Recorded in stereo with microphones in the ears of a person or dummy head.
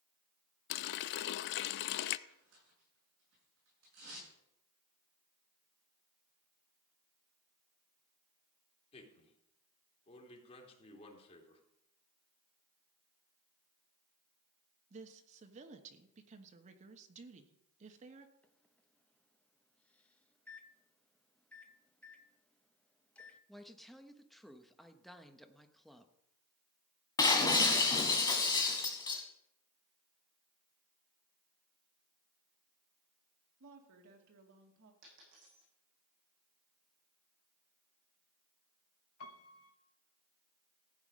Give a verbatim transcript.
Take me. Only grant me one favor. This civility becomes a rigorous duty if they are... Why, to tell you the truth, I dined at my club. Lawford, after a long pause.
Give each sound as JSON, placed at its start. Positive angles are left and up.
{"t": 0.7, "sound": "a running tap", "side_deg": 60, "distance_m": 0.5}
{"t": 2.3, "sound": "tearing paper", "side_deg": -65, "distance_m": 7.5}
{"t": 8.9, "sound": "a man speaking", "side_deg": 35, "distance_m": 3.0}
{"t": 14.9, "sound": "a woman speaking", "side_deg": -40, "distance_m": 1.2}
{"t": 18.4, "sound": "a microwave", "side_deg": 5, "distance_m": 1.1}
{"t": 23.5, "sound": "a woman speaking", "side_deg": 0, "distance_m": 1.0}
{"t": 27.2, "sound": "breaking glass", "side_deg": 20, "distance_m": 1.9}
{"t": 33.6, "sound": "a woman speaking", "side_deg": -70, "distance_m": 2.0}
{"t": 35.0, "sound": "a dropped coin", "side_deg": -60, "distance_m": 6.5}
{"t": 39.2, "sound": "a piano", "side_deg": 65, "distance_m": 1.1}